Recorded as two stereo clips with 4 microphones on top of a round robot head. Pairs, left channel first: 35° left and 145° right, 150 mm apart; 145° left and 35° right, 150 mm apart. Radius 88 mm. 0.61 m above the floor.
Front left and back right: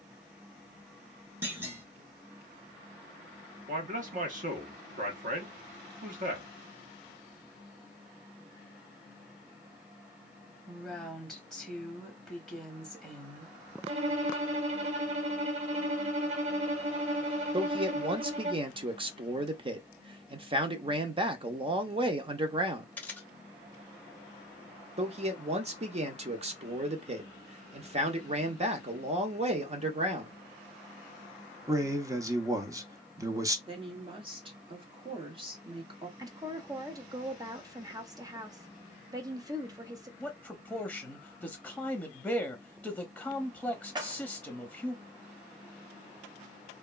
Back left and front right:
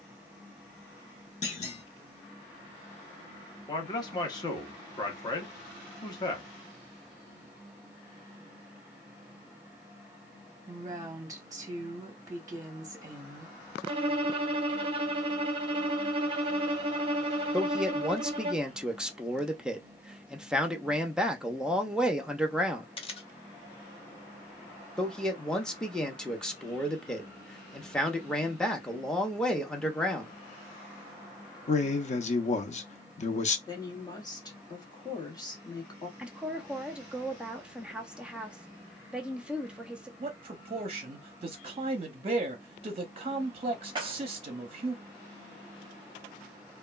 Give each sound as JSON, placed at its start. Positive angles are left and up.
{"t": 1.4, "sound": "a clunk", "azimuth_deg": 145, "distance_m": 1.1}
{"t": 3.7, "sound": "a man speaking", "azimuth_deg": -160, "distance_m": 1.0}
{"t": 10.7, "sound": "a woman speaking", "azimuth_deg": -55, "distance_m": 0.9}
{"t": 13.9, "sound": "a violin", "azimuth_deg": -95, "distance_m": 0.5}
{"t": 17.5, "sound": "a man speaking", "azimuth_deg": -120, "distance_m": 0.7}
{"t": 23.0, "sound": "a camera shutter", "azimuth_deg": 110, "distance_m": 0.8}
{"t": 25.0, "sound": "a man speaking", "azimuth_deg": -135, "distance_m": 0.9}
{"t": 31.7, "sound": "a man speaking", "azimuth_deg": 155, "distance_m": 0.7}
{"t": 33.7, "sound": "a woman speaking", "azimuth_deg": -165, "distance_m": 1.4}
{"t": 36.2, "sound": "a woman speaking", "azimuth_deg": -110, "distance_m": 0.8}
{"t": 40.2, "sound": "a man speaking", "azimuth_deg": -45, "distance_m": 0.7}
{"t": 44.0, "sound": "keys jangling", "azimuth_deg": -90, "distance_m": 0.7}